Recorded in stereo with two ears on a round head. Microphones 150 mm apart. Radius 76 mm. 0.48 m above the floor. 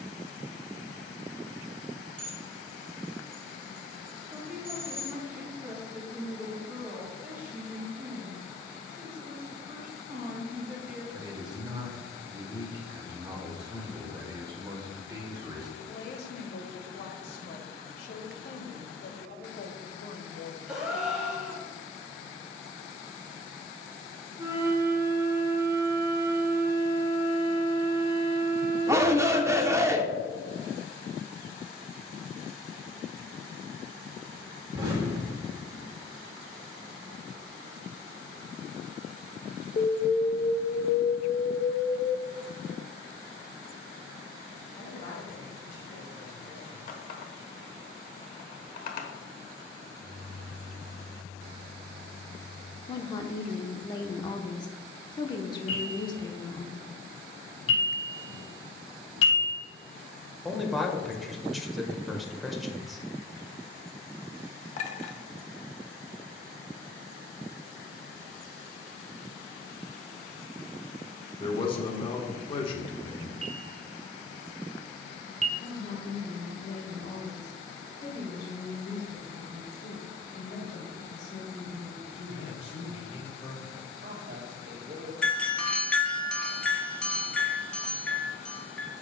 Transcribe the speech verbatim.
Some people say much success begins with a little fishing too. This was the first time he did it. But it is not unique to the novel Tumble that it is most dangerous. The last image of Black Smoke showed Toby that the other Boltons weren't mortals. One hot evening, late in August, Toby was reading the newspaper on. Only Bible pictures interested the first Christians. There was an amount of pleasure to him. One hot evening, late in August, Toby was reading the newspaper on the stoop and looked up at the smoking building of Jesus. Man, Suki, for a prophet, it would have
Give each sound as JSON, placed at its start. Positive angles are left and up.
{"t": 2.2, "sound": "dishes clattering", "side_deg": -30, "distance_m": 3.0}
{"t": 4.3, "sound": "a woman speaking", "side_deg": -15, "distance_m": 3.5}
{"t": 11.1, "sound": "a man speaking", "side_deg": -25, "distance_m": 1.6}
{"t": 15.8, "sound": "a woman speaking", "side_deg": 60, "distance_m": 1.7}
{"t": 20.7, "sound": "a gasp", "side_deg": -5, "distance_m": 3.0}
{"t": 24.4, "sound": "a flute", "side_deg": -20, "distance_m": 1.5}
{"t": 28.9, "sound": "a shout", "side_deg": -20, "distance_m": 0.8}
{"t": 34.7, "sound": "an explosion", "side_deg": -25, "distance_m": 2.0}
{"t": 39.8, "sound": "an alarm", "side_deg": 40, "distance_m": 0.6}
{"t": 44.8, "sound": "a man speaking", "side_deg": 50, "distance_m": 3.5}
{"t": 46.9, "sound": "a running tap", "side_deg": 55, "distance_m": 1.2}
{"t": 49.7, "sound": "a microwave", "side_deg": -15, "distance_m": 2.5}
{"t": 52.9, "sound": "a woman speaking", "side_deg": 25, "distance_m": 0.8}
{"t": 55.7, "sound": "a bell", "side_deg": 85, "distance_m": 3.5}
{"t": 60.5, "sound": "a man speaking", "side_deg": 0, "distance_m": 1.3}
{"t": 64.8, "sound": "a clink", "side_deg": 45, "distance_m": 1.0}
{"t": 71.4, "sound": "a man speaking", "side_deg": 30, "distance_m": 1.2}
{"t": 73.4, "sound": "a bell", "side_deg": -45, "distance_m": 0.7}
{"t": 75.6, "sound": "a woman speaking", "side_deg": 50, "distance_m": 1.8}
{"t": 82.2, "sound": "a man speaking", "side_deg": 40, "distance_m": 2.5}
{"t": 83.9, "sound": "a man speaking", "side_deg": -60, "distance_m": 1.7}
{"t": 85.2, "sound": "a doorbell", "side_deg": 5, "distance_m": 1.5}